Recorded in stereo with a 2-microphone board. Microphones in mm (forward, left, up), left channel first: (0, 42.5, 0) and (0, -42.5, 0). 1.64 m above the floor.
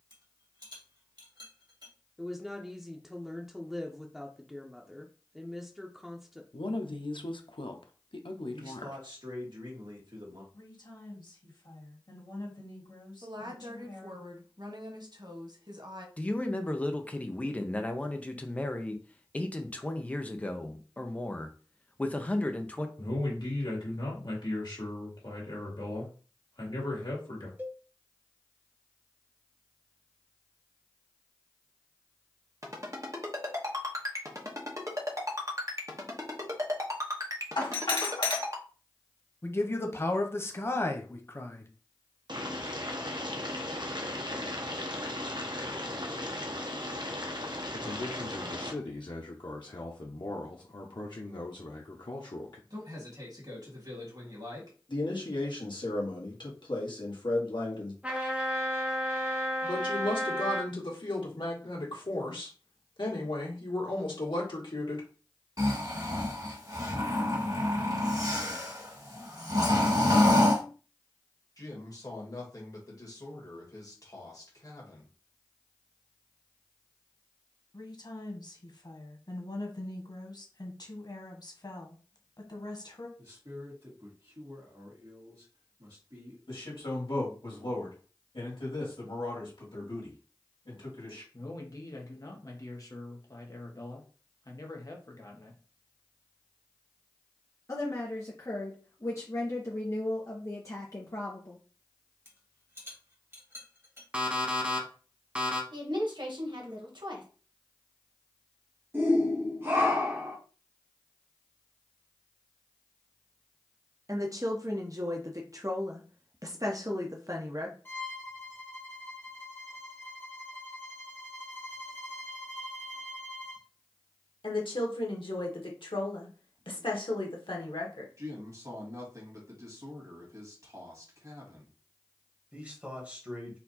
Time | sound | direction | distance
0.1 | a rattle | 60° right (ahead or behind) | 2 m
2.2 | a woman speaking | 5° right (ahead or behind) | 0.6 m
6.5 | a woman speaking | 80° left | 0.7 m
8.5 | a man speaking | 65° right (ahead or behind) | 2.0 m
10.5 | a woman speaking | 55° left (ahead or behind) | 2.5 m
13.2 | a woman speaking | 55° right (ahead or behind) | 1.1 m
16.2 | a man speaking | 15° left (ahead or behind) | 0.7 m
23.0 | a man speaking | 60° left (ahead or behind) | 2 m
27.6 | a cowbell | 25° right (ahead or behind) | 0.6 m
32.6 | a ringtone | 40° right (ahead or behind) | 1.0 m
37.6 | a doorbell | 70° left (ahead or behind) | 1.8 m
39.4 | a man speaking | 30° left (ahead or behind) | 0.8 m
42.3 | boiling | 60° right (ahead or behind) | 0.8 m
47.7 | a man speaking | 60° left (ahead or behind) | 0.7 m
52.7 | a man speaking | 50° right (ahead or behind) | 2.5 m
54.9 | a man speaking | 65° left (ahead or behind) | 1.7 m
58.0 | a trumpet | 15° right (ahead or behind) | 1.2 m
59.6 | a woman speaking | 75° left (ahead or behind) | 1.8 m
65.6 | snoring | 50° right (ahead or behind) | 2 m
71.6 | a man speaking | 45° left (ahead or behind) | 1.8 m
77.7 | a woman speaking | 55° left (ahead or behind) | 1.2 m
83.2 | a man speaking | 55° right (ahead or behind) | 1.9 m
86.5 | a man speaking | 75° left (ahead or behind) | 2 m
91.3 | a man speaking | 45° left (ahead or behind) | 1.3 m
97.7 | a woman speaking | 40° left (ahead or behind) | 1.0 m
102.2 | a rattle | 30° right (ahead or behind) | 1.8 m
104.1 | an alarm clock | 15° right (ahead or behind) | 1.0 m
105.7 | a woman speaking | 65° right (ahead or behind) | 1.3 m
108.9 | a shout | 25° right (ahead or behind) | 1.4 m
114.1 | a woman speaking | 40° right (ahead or behind) | 0.7 m
117.8 | a violin | 25° left (ahead or behind) | 1.0 m
124.4 | a woman speaking | 85° left | 1.4 m
128.2 | a man speaking | 40° right (ahead or behind) | 2 m
132.5 | a man speaking | 15° right (ahead or behind) | 1.5 m